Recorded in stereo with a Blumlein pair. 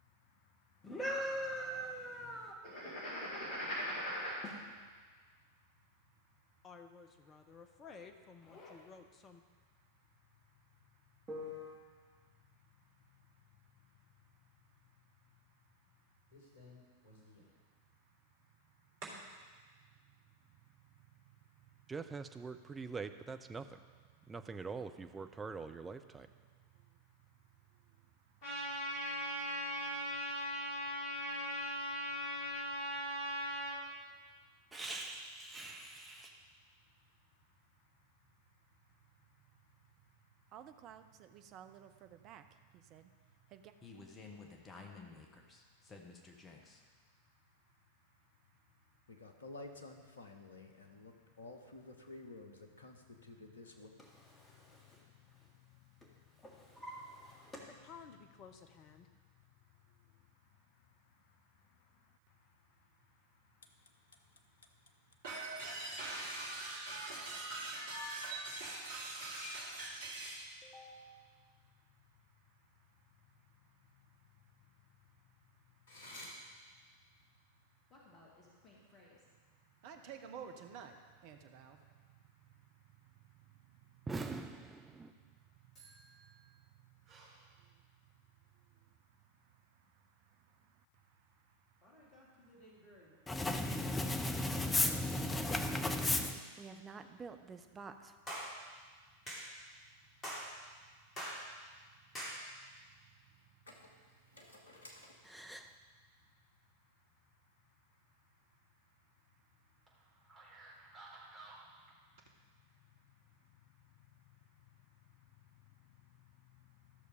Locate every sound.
0.8 s a scream: 15° left, 1.8 m
2.6 s writing: 40° left, 4 m
4.4 s a snare drum: 20° left, 1.9 m
6.6 s a woman speaking: 25° left, 1.0 m
8.4 s a zipper: 35° left, 1.6 m
11.3 s a piano: 20° right, 1.8 m
16.3 s a man speaking: 50° left, 4.5 m
19.0 s chopping: 40° right, 3.5 m
21.9 s a man speaking: 15° right, 0.6 m
28.4 s a trumpet: 40° left, 4.5 m
34.7 s laughter: 10° right, 1.4 m
40.5 s a woman speaking: 35° right, 0.6 m
43.8 s a man speaking: 20° left, 1.3 m
49.1 s a man speaking: 70° left, 1.2 m
54.0 s a drawer: 15° left, 1.9 m
57.7 s a woman speaking: 40° left, 0.9 m
63.6 s ticking: 70° left, 0.8 m
65.2 s breaking glass: 55° right, 2 m
70.6 s a ringtone: 5° left, 2 m
75.9 s cutlery clinking: 55° left, 3 m
77.9 s a woman speaking: 30° left, 1.9 m
79.8 s a man speaking: 45° right, 1.1 m
84.1 s an explosion: 10° right, 0.7 m
85.8 s a buzzer: 25° left, 4.5 m
87.0 s breathing: 35° right, 5 m
91.8 s a woman speaking: 35° left, 3 m
93.3 s writing: 15° left, 0.7 m
96.6 s a woman speaking: 20° right, 0.8 m
98.3 s a clap: 20° left, 3.5 m
103.7 s a squeak: 70° left, 1.3 m
105.2 s a gasp: straight ahead, 0.6 m
109.9 s a man speaking: 15° right, 4 m
112.2 s snoring: 50° right, 1.4 m